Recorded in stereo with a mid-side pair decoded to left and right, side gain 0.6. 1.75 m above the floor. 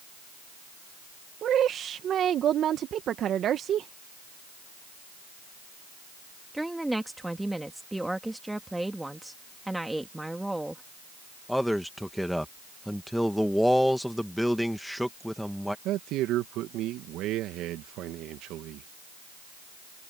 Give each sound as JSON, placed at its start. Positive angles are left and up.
{"t": 1.4, "sound": "a woman speaking", "azimuth_deg": -50}
{"t": 6.5, "sound": "a woman speaking", "azimuth_deg": -5}
{"t": 11.5, "sound": "a man speaking", "azimuth_deg": 0}
{"t": 15.8, "sound": "a man speaking", "azimuth_deg": -65}